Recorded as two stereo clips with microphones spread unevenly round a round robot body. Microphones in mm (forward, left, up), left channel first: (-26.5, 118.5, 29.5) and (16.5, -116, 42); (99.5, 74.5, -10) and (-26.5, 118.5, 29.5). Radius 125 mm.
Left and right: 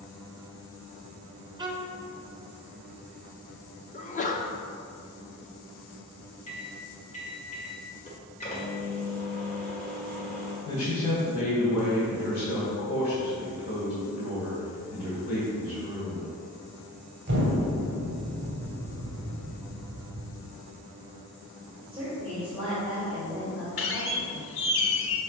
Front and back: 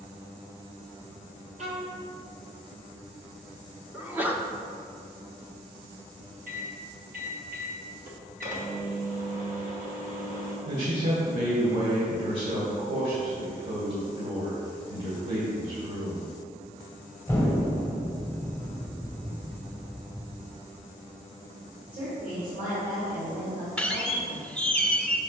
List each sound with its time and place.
1.6 s a violin: 150° right, 0.8 m
3.9 s a sneeze: 70° left, 1.0 m
6.5 s a microwave: 155° left, 1.7 m
10.7 s a man speaking: 140° left, 2.5 m
17.3 s an explosion: 115° right, 1.7 m
21.9 s a woman speaking: 165° right, 2 m
23.8 s a squeak: 65° left, 1.1 m